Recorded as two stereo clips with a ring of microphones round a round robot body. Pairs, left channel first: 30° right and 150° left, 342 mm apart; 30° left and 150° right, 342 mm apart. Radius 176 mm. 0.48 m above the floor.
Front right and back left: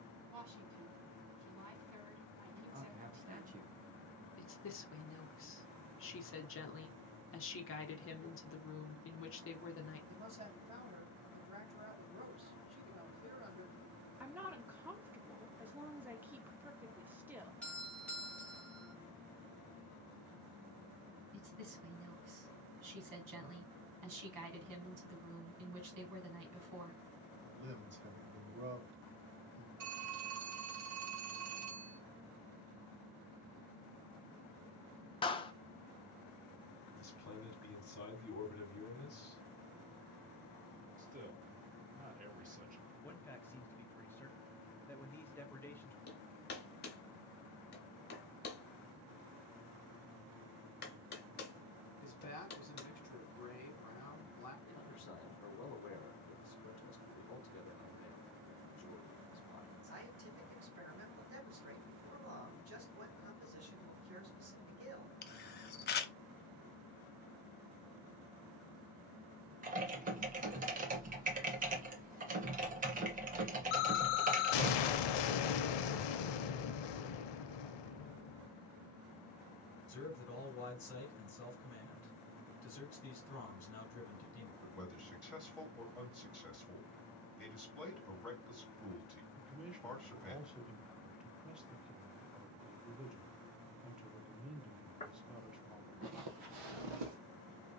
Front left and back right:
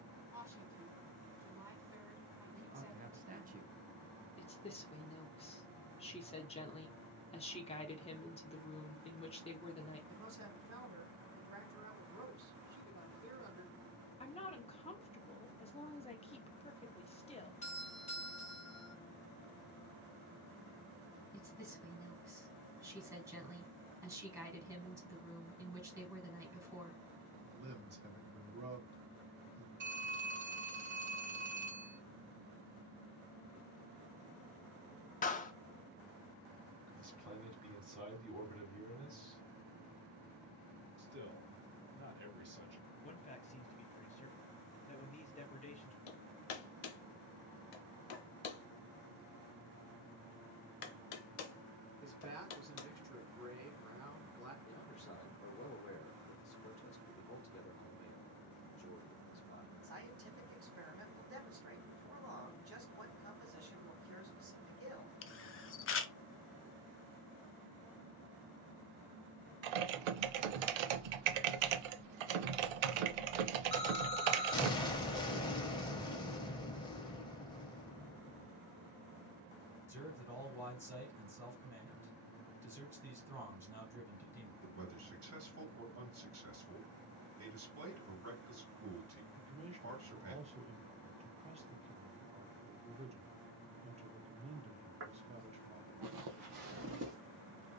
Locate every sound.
0.3 s a woman speaking: 130° left, 2 m
2.5 s a man speaking: straight behind, 0.8 m
4.4 s a woman speaking: 30° right, 0.9 m
10.1 s a woman speaking: 145° right, 1.9 m
14.2 s a woman speaking: 75° left, 0.7 m
17.6 s a doorbell: 50° left, 1.2 m
21.3 s a woman speaking: 130° left, 2.0 m
27.4 s a man speaking: 175° left, 1.6 m
29.8 s a phone ringing: 155° left, 1.3 m
35.2 s a clap: 20° left, 0.5 m
36.9 s a man speaking: 80° right, 1.8 m
41.0 s a man speaking: 165° right, 1.4 m
43.0 s a man speaking: 45° left, 0.8 m
46.1 s hammering: 35° left, 0.8 m
52.0 s a man speaking: 85° right, 1.7 m
54.6 s a man speaking: 25° right, 1.0 m
59.8 s a man speaking: 175° left, 1.9 m
65.2 s a camera shutter: 10° left, 0.6 m
69.6 s typing on a keyboard: 140° right, 0.5 m
73.7 s an explosion: 50° right, 0.5 m
79.9 s a man speaking: 70° right, 1.7 m
84.6 s a man speaking: 125° right, 1.7 m
89.3 s a man speaking: 130° right, 0.9 m
95.0 s footsteps: 100° right, 1.0 m; by 97.2 s 150° left, 1.2 m